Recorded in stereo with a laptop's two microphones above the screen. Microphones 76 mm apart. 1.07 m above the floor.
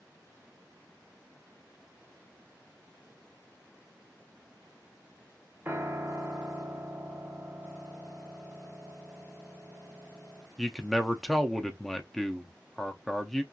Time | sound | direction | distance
5.7 | a piano | 25° right (ahead or behind) | 0.5 m
10.6 | a man speaking | 5° left (ahead or behind) | 0.5 m